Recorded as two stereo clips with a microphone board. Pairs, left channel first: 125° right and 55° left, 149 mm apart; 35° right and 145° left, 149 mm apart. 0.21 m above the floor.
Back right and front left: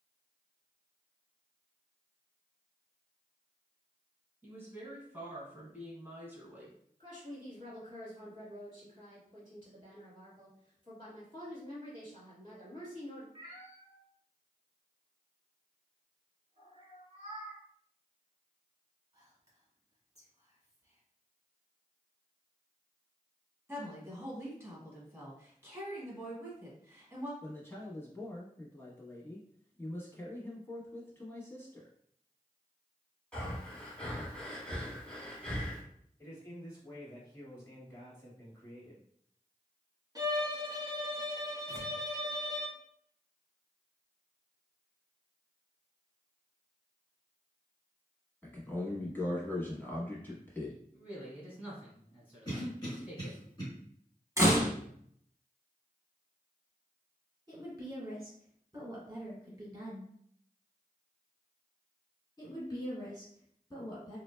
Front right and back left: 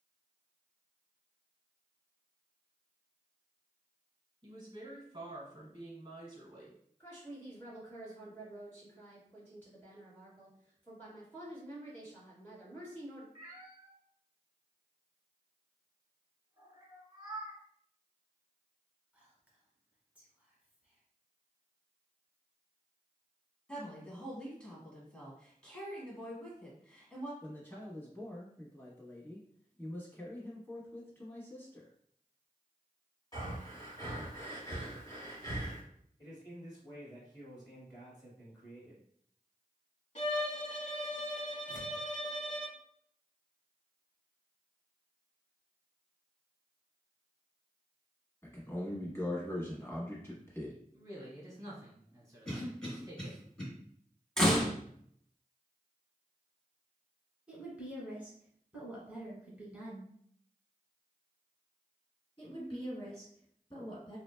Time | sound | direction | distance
4.4 | a woman speaking | 120° left | 1.2 m
7.0 | a woman speaking | 95° right | 1.7 m
13.3 | a cat meowing | 95° left | 0.9 m
19.1 | whispering | 80° left | 1.0 m
23.7 | a woman speaking | 35° left | 1.0 m
27.4 | a man speaking | 80° right | 1.0 m
33.3 | breathing | 50° right | 1.8 m
36.2 | a man speaking | 80° right | 1.5 m
40.1 | a violin | 5° right | 0.5 m
41.7 | tearing paper | 5° left | 0.9 m
48.4 | a man speaking | 70° right | 1.0 m
50.9 | a man speaking | 125° left | 1.1 m
52.5 | a cough | 110° right | 1.7 m
54.4 | a door slam | 45° left | 0.6 m
57.5 | a woman speaking | 75° left | 1.4 m
62.4 | a woman speaking | 75° right | 1.9 m